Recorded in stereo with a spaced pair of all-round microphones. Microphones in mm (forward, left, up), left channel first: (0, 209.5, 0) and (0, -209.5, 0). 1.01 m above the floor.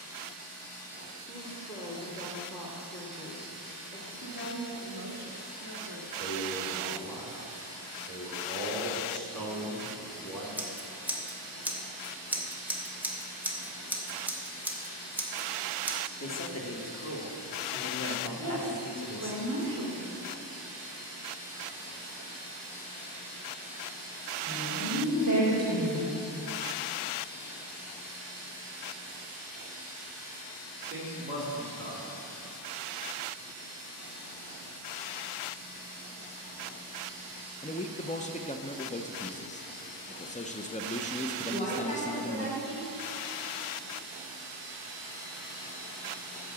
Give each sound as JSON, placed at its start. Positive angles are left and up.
{"t": 1.2, "sound": "a woman speaking", "side_deg": 50, "distance_m": 2.0}
{"t": 4.2, "sound": "a woman speaking", "side_deg": -40, "distance_m": 1.7}
{"t": 6.2, "sound": "a man speaking", "side_deg": 60, "distance_m": 3.0}
{"t": 10.6, "sound": "scissors", "side_deg": -5, "distance_m": 1.1}
{"t": 16.2, "sound": "a man speaking", "side_deg": 40, "distance_m": 1.5}
{"t": 18.4, "sound": "a woman speaking", "side_deg": -35, "distance_m": 3.0}
{"t": 24.5, "sound": "a woman speaking", "side_deg": 55, "distance_m": 3.5}
{"t": 30.9, "sound": "a man speaking", "side_deg": -30, "distance_m": 3.0}
{"t": 37.6, "sound": "a man speaking", "side_deg": 20, "distance_m": 0.6}
{"t": 41.5, "sound": "a woman speaking", "side_deg": -20, "distance_m": 4.0}